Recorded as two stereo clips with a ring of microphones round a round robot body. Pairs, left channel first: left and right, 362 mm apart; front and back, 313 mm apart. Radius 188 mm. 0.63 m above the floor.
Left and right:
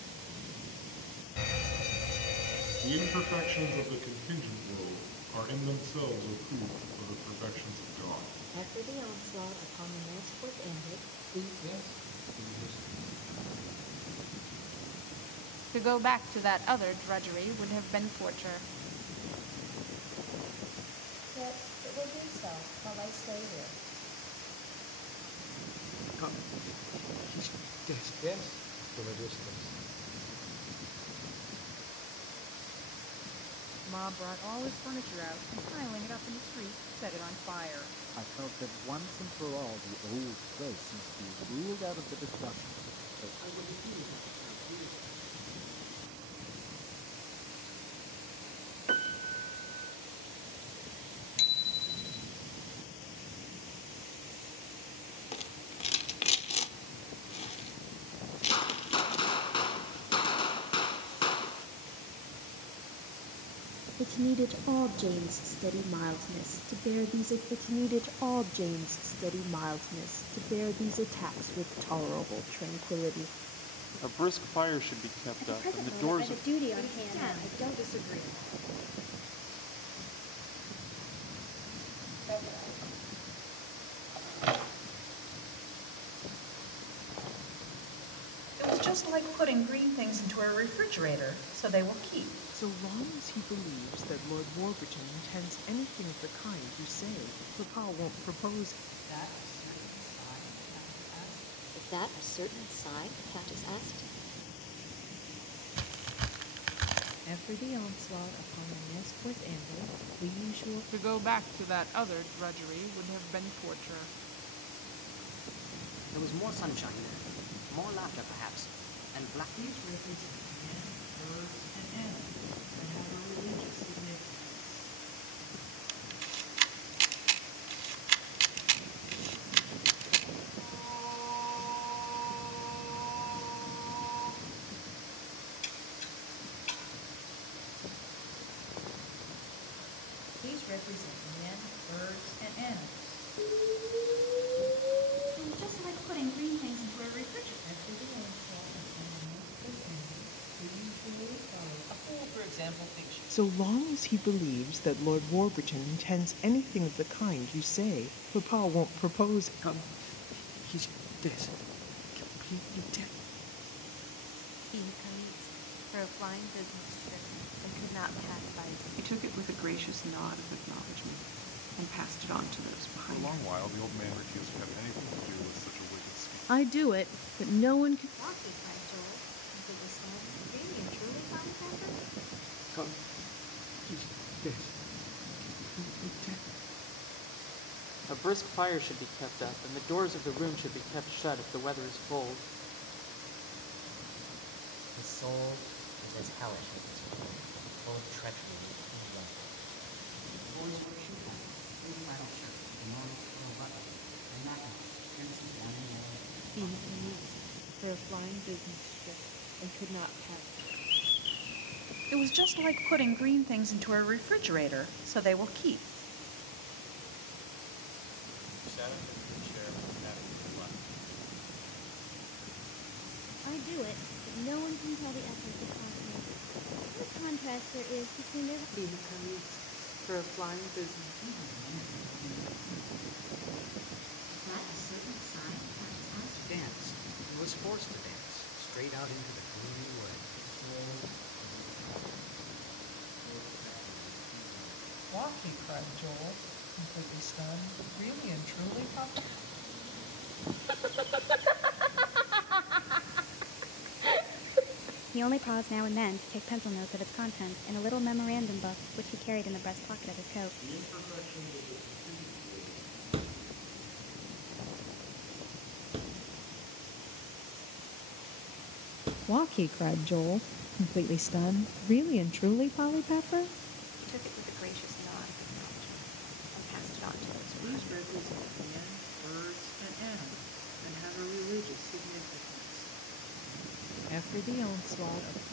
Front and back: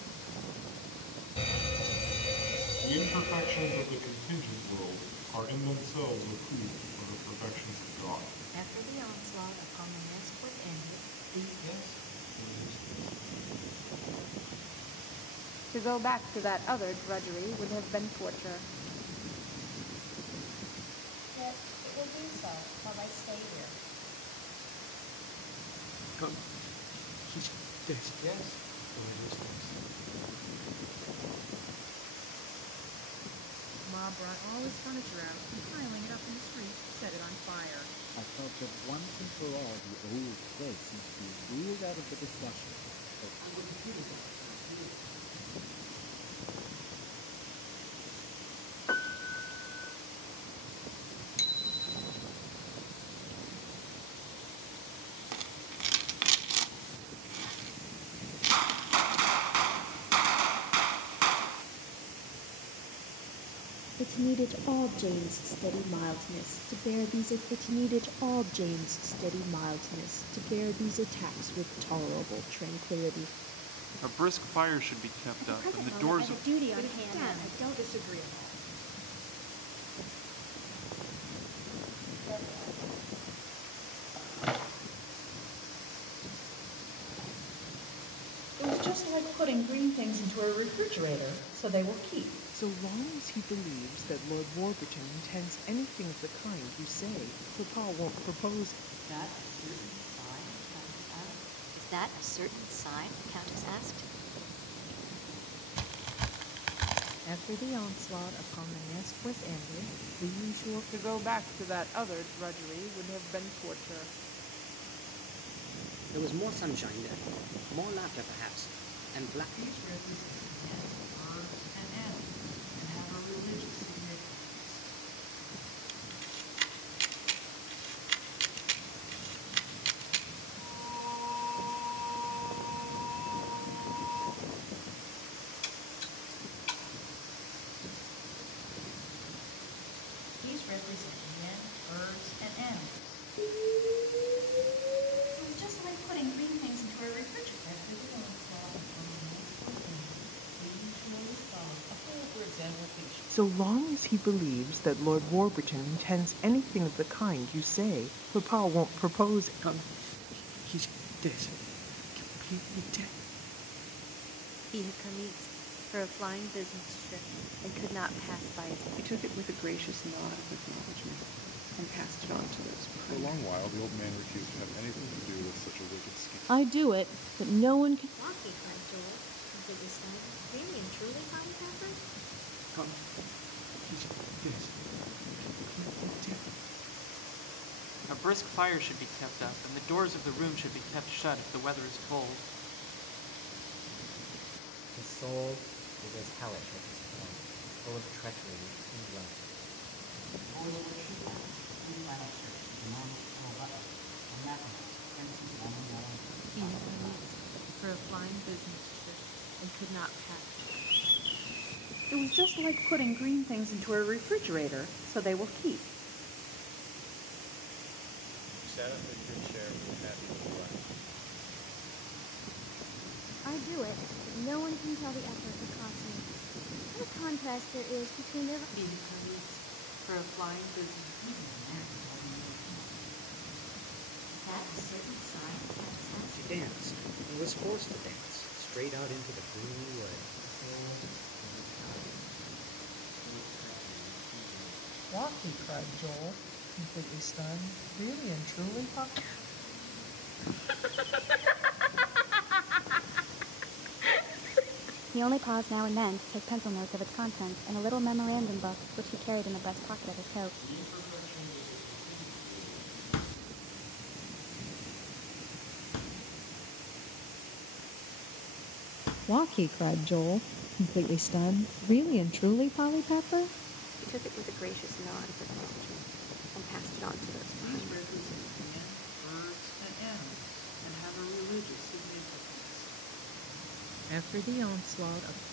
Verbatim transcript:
The imperfections of the contingent world are in themselves a proof of the perfections of God. After the onslaught upon the next book ended, the yes, yes. To go back to that other drudgery would have been torture. Yet it will be so while I stay here. Come. Yes, yes, in a distance. Mabra all his furniture out and piling it up in the street, set it on fire. I felt that once and for all the old place must be ruled out of the discussion. But I would do that now, too. It needed all Jane's steady mildness to bear these it needed all Jane's steady mildness to bear these attacks with tolerable tranquility. A brisk fire should be kept up, and the doors. I have a duty on hand. Done. I don't disagree at all. It was just like putting green things into a refrigerator, so they will keep. So long as he believes that Lord Warburton intends anything of the kind you say, Papa won't propose it. Is that a certain sign? Countess asked. Is that a certain sign? Countess asked. After the onslaught upon the nest was ended, the usual. To go back to that other drudgery would have been torture. There was more sunshine then, more laughter perhaps, and black. These represent men, birds, and animals and have a religious significance. These represent men, birds, and animals. It was just like putting green things into a refrigerator. After the onslaught upon the next was ended, the usual followed. A fool, for example, thinks. So long as he believes that Lord Warburton intends anything of the kind you say, Papa won't propose it. Come. He's this. Completely dead. He had come east for a flying business trip and could not pass by his. He took it with a gracious nod of acknowledgement and passed it on to those behind. For a long while, the old man refused to have anything to do with such a wicked scheme. I do it, but no one can. Walkie, cried Joel. Is it was said, really and truly, Polly Pepper? Come. He's this. Completely dead. A brisk fire should be kept up, and the doors of the room should be kept shut if the weather is cold. His soul was as hellish as his crew, full of treachery and evil effort. The boys wore shoe-blacks, blue flannel shirts with enormous pearl buttons, and mackinaws, crimson, lemon, yellow. He had come east for a flying business trip and could not pass. It was just like putting green things into a refrigerator, so they will keep. He sat up in her chair with a happy little laugh. I do it, but no one can tell the effort it costs me. What a contrast there is between their. He had come east for a flying business. Even the men will be with him. Is that a certain sign? Countess asked. She danced, and was forced to dance, straight out into the gloomy wood. His soul was as hellish, full of treachery and evil effort. Walkie, cried Joel, completely stunned. Really and truly, Papa? He only paused now and then to take pencil notes of its contents in a little memorandum book which he carried in the breast pocket of his coat. The imperfections of the contingent world. Walkie, cried Joel, completely stunned. Really and truly, Polly Pepper? He took it with a gracious nod of acknowledgement and passed it on to those behind. These represent men, birds, and animals, and have a religious significance. After the onslaught of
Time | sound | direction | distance
1.4 | a fire alarm | 70° left | 5.5 m
2.8 | a man speaking | 35° right | 4.5 m
8.5 | a woman speaking | 165° right | 3 m
11.6 | a man speaking | 15° right | 5.5 m
15.7 | a woman speaking | 80° right | 1.0 m
21.4 | a woman speaking | 10° right | 4.5 m
26.2 | a man speaking | 45° left | 2 m
28.2 | a man speaking | straight ahead | 2.5 m
33.9 | a woman speaking | 175° right | 1.2 m
38.2 | a man speaking | 15° right | 0.8 m
43.4 | a woman speaking | 135° right | 5.5 m
48.9 | a piano | 65° right | 0.6 m
51.4 | a bicycle bell | 80° left | 3 m
55.3 | a rattle | 165° left | 1.5 m
58.5 | a gunshot | 165° left | 1.1 m
64.0 | a woman speaking | 50° right | 1.2 m
67.5 | a woman speaking | 165° right | 0.7 m
74.0 | a man speaking | 165° left | 1.2 m
75.4 | a woman speaking | 155° left | 1.8 m
76.8 | a woman speaking | 140° left | 2.5 m
82.3 | a drawer | 90° right | 2 m
88.6 | a woman speaking | 105° right | 4 m
92.5 | a woman speaking | 50° left | 0.7 m
98.9 | a woman speaking | 95° left | 6 m
101.8 | a woman speaking | 165° left | 1.8 m
105.8 | a crack | 145° right | 0.8 m
107.2 | a woman speaking | 65° left | 1.0 m
110.9 | a woman speaking | 100° right | 0.7 m
116.1 | a man speaking | 120° left | 1.6 m
119.6 | a woman speaking | 20° left | 6 m
125.9 | a camera shutter | 120° right | 0.9 m
130.6 | singing | 45° right | 2.5 m
135.4 | a splash | 20° left | 4.5 m
140.4 | a woman speaking | 25° left | 5 m
143.4 | an explosion | 45° left | 3 m
145.4 | a woman speaking | 5° right | 5.5 m
147.6 | a woman speaking | 25° right | 4 m
151.9 | a man speaking | 105° right | 3.5 m
153.3 | a woman speaking | 110° left | 0.7 m
159.6 | a man speaking | 140° left | 1.7 m
164.7 | a woman speaking | 90° left | 1.3 m
169.0 | a woman speaking | 120° right | 1.6 m
173.1 | a man speaking | 65° left | 1.1 m
176.5 | a woman speaking | 120° left | 0.6 m
178.2 | a woman speaking | 45° left | 2.5 m
182.7 | a man speaking | 175° left | 1.9 m
188.1 | a man speaking | 10° left | 1.6 m
195.0 | a man speaking | 90° right | 3 m
200.5 | a man speaking | 140° right | 5 m
206.6 | a woman speaking | 155° right | 1.0 m
210.6 | a bird | 75° left | 2.5 m
212.1 | a woman speaking | 95° right | 1.1 m
218.6 | a man speaking | 125° left | 3 m
223.4 | a woman speaking | 65° left | 1.0 m
228.8 | a woman speaking | 10° left | 2.5 m
231.2 | a man speaking | 10° left | 6 m
234.3 | a woman speaking | 30° right | 7 m
236.3 | a man speaking | 120° left | 2 m
240.4 | a man speaking | 40° left | 9.5 m
245.1 | a woman speaking | 80° left | 3 m
249.2 | laughter | 20° right | 1.4 m
255.1 | a woman speaking | 120° left | 0.5 m
260.6 | a man speaking | straight ahead | 8.5 m
263.1 | a thud | 20° right | 0.8 m
269.3 | a woman speaking | 45° left | 0.6 m
274.0 | a woman speaking | 85° left | 1.6 m
277.6 | a woman speaking | 35° right | 1.8 m
284.1 | a woman speaking | 150° left | 0.7 m